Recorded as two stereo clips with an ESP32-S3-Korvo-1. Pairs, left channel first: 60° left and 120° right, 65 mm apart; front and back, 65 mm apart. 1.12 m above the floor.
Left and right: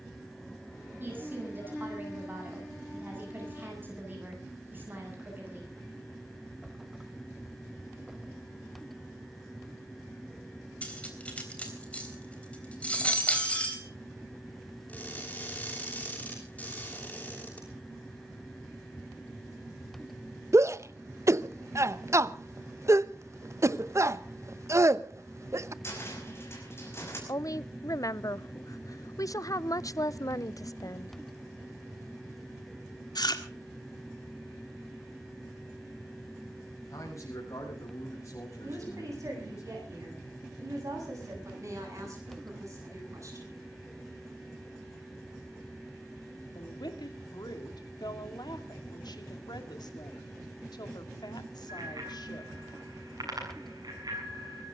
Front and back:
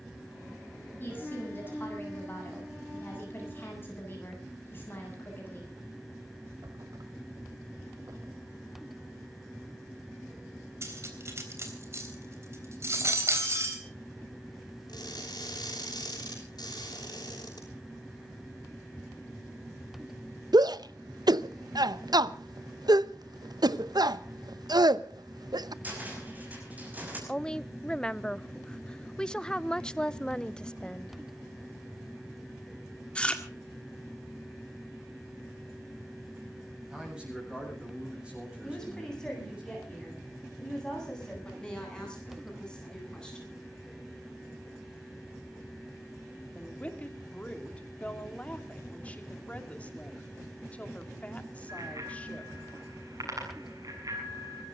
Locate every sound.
1.0 s a woman speaking: 60° right, 8 m
6.6 s a thud: 155° left, 2.0 m
10.8 s cutlery clinking: 135° left, 3.5 m
14.9 s crushing: 10° right, 6.5 m
20.5 s a shout: 165° right, 0.8 m
25.8 s a cupboard door: 115° left, 6 m
27.3 s a woman speaking: 75° left, 0.6 m
33.1 s chewing: 75° left, 1.6 m
36.9 s a man speaking: 105° left, 7.5 m
38.6 s a woman speaking: 80° right, 9.5 m
41.5 s a woman speaking: 75° right, 8.5 m
46.5 s a woman speaking: 70° left, 2.5 m
51.7 s a bicycle bell: 145° right, 7 m